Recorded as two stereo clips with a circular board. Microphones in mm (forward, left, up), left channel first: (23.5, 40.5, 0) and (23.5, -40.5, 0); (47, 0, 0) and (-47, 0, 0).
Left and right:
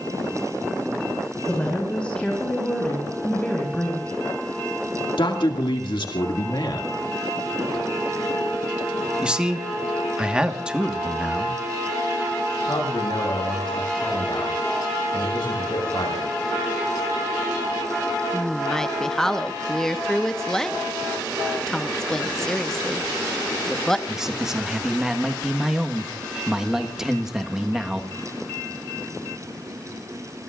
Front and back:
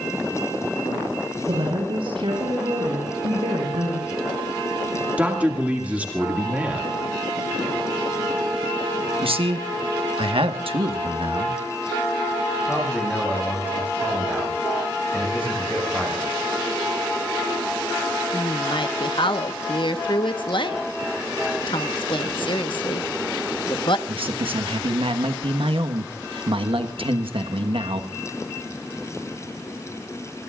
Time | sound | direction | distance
1.5 | a woman speaking | 165° left | 5 m
5.2 | a man speaking | 105° left | 2 m
9.2 | a man speaking | 170° right | 1.4 m
12.7 | a man speaking | 110° left | 6.5 m
18.3 | a woman speaking | 5° left | 1.1 m
24.1 | a man speaking | 175° right | 1.3 m